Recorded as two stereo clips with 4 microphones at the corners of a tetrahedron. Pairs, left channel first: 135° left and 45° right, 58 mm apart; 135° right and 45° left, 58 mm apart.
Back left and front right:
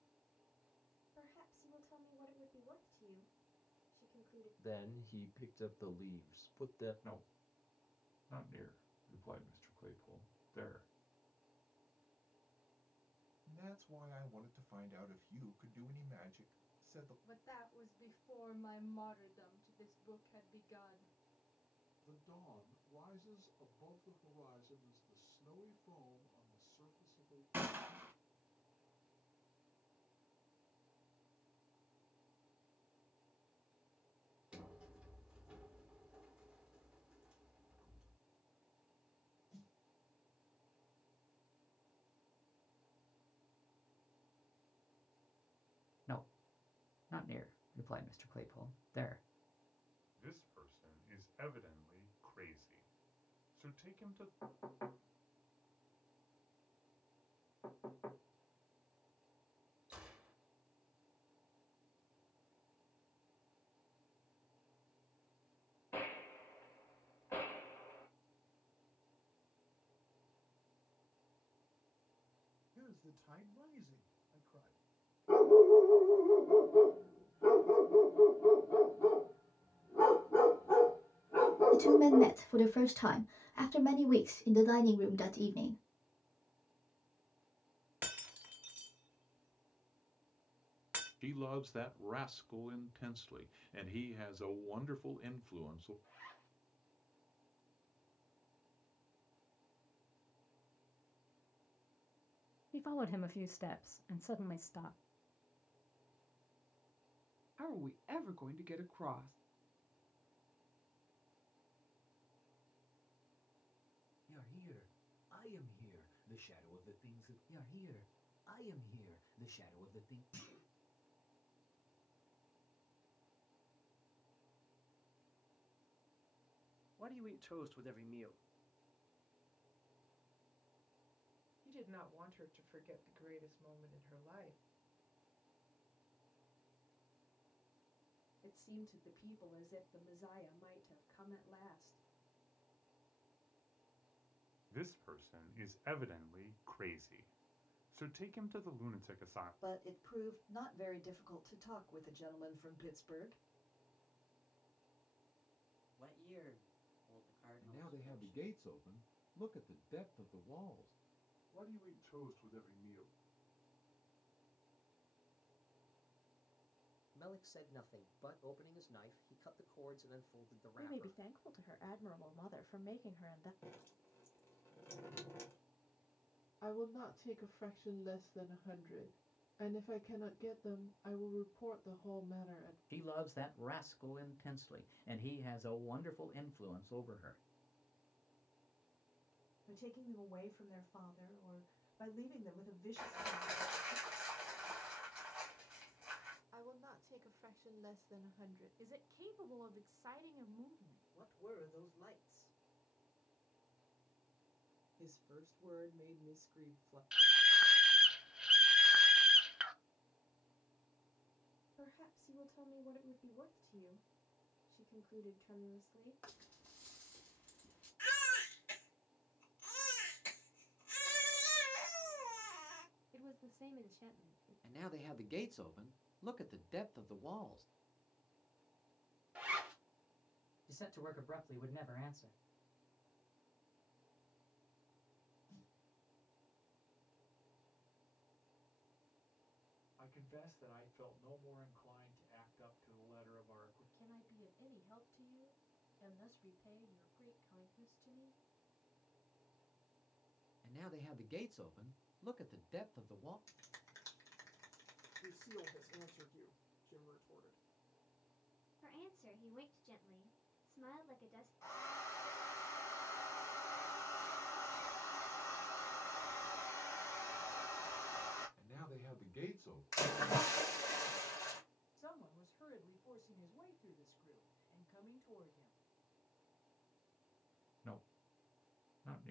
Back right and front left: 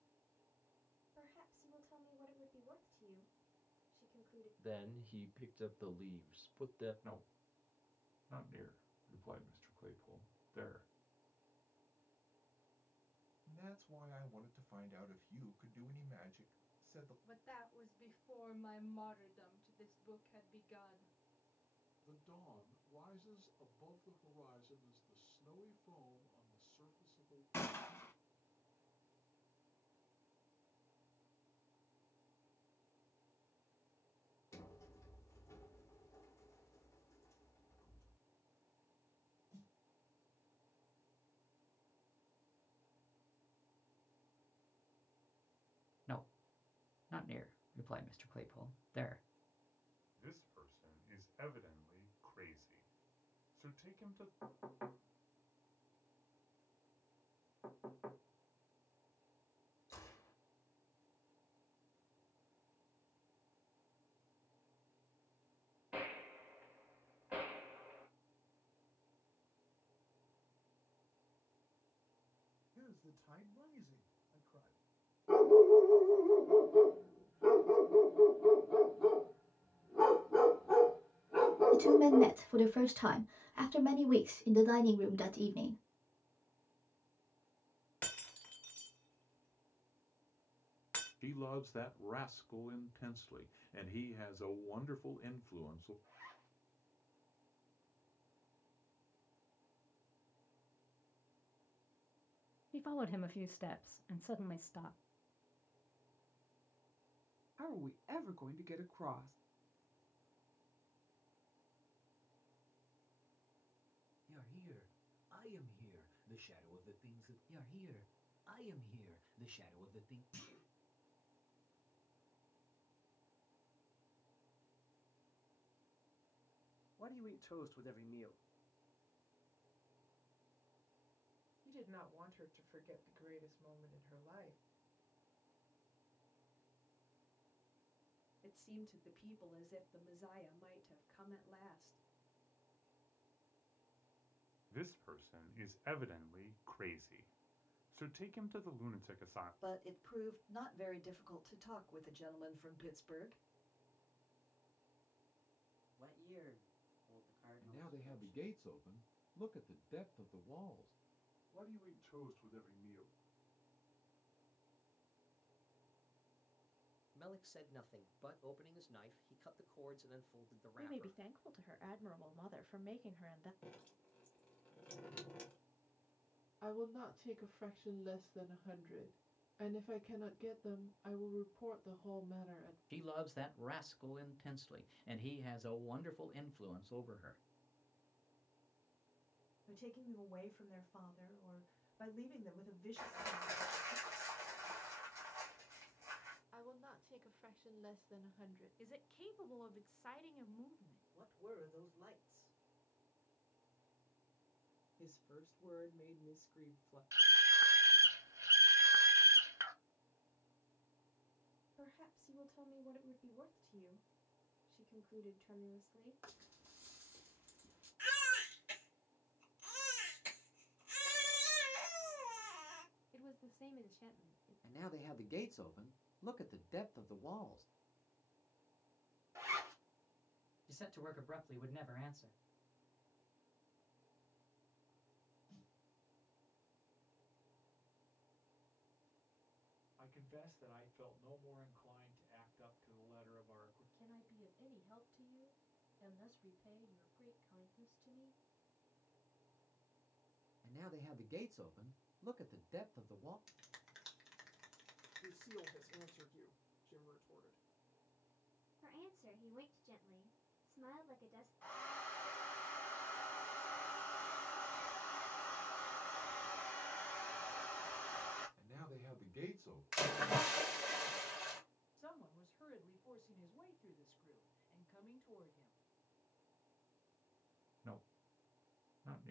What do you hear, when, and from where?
1.1 s a woman speaking: 95° left, 2 m
4.6 s a man speaking: 105° left, 0.6 m
7.0 s a man speaking: 95° left, 1.6 m
13.5 s a man speaking: straight ahead, 0.9 m
17.2 s a woman speaking: 155° left, 1.1 m
22.0 s a man speaking: 155° left, 1.8 m
27.5 s a gunshot: 95° right, 1.1 m
34.5 s a sliding door: 115° right, 0.7 m
39.5 s a snare drum: 40° left, 1.4 m
46.1 s a man speaking: 160° left, 0.7 m
50.2 s a man speaking: 20° left, 1.1 m
54.4 s knocking: 110° left, 1.4 m
59.9 s a gunshot: 115° right, 0.8 m
65.9 s a gunshot: 105° left, 1.9 m
72.8 s a man speaking: 30° left, 1.4 m
75.3 s a dog barking: 135° left, 1.7 m
81.7 s a woman speaking: 100° left, 1.3 m
88.0 s breaking glass: 90° right, 0.8 m
91.2 s a man speaking: 125° right, 0.6 m
96.0 s a zipper: 75° left, 1.4 m
102.7 s a woman speaking: 175° left, 0.5 m
107.6 s a woman speaking: 20° left, 0.6 m
114.3 s a man speaking: 90° left, 1.0 m
117.5 s a man speaking: 110° left, 0.8 m
120.3 s a clunk: 175° left, 1.5 m
127.0 s a man speaking: 135° right, 0.5 m
131.7 s a woman speaking: 25° left, 1.1 m
138.4 s a woman speaking: 135° left, 1.1 m
144.7 s a man speaking: straight ahead, 0.5 m
149.6 s a woman speaking: 135° left, 1.6 m
156.0 s a man speaking: 60° left, 1.5 m
157.6 s a man speaking: 155° left, 0.5 m
161.5 s a man speaking: 140° left, 1.5 m
167.2 s a man speaking: 140° left, 0.6 m
170.8 s a woman speaking: 115° left, 0.6 m
173.6 s dripping: 165° left, 1.1 m
176.6 s a woman speaking: 115° left, 0.9 m
182.9 s a man speaking: 140° left, 0.6 m
189.7 s a woman speaking: 150° left, 1.5 m
193.0 s crushing: 30° left, 1.5 m
196.5 s a woman speaking: 20° right, 0.6 m
198.8 s a woman speaking: 55° right, 0.5 m
201.1 s a man speaking: 95° left, 2.0 m
205.0 s a woman speaking: 85° right, 0.6 m
207.1 s a scream: 30° left, 0.5 m
211.8 s a woman speaking: 115° left, 1.9 m
216.2 s a rattle: 80° left, 1.4 m
218.0 s a baby crying: 90° left, 2 m
223.1 s a woman speaking: 80° right, 0.6 m
224.6 s a man speaking: 140° right, 0.6 m
229.3 s a zipper: 20° left, 0.9 m
230.7 s a man speaking: 130° left, 1.4 m
235.5 s a snare drum: 145° left, 1.2 m
240.0 s a man speaking: 90° left, 2 m
243.9 s a woman speaking: 95° left, 2.5 m
250.6 s a man speaking: 40° left, 0.6 m
253.5 s a finger snap: 125° left, 1.2 m
255.2 s a woman speaking: 165° left, 0.9 m
258.8 s a woman speaking: 60° left, 1.2 m
261.6 s a hair dryer: 165° left, 1.5 m
268.6 s a man speaking: 80° left, 1.5 m
269.9 s a splash: 125° left, 1.8 m
272.0 s a woman speaking: 155° left, 1.3 m
277.8 s a man speaking: 70° left, 0.6 m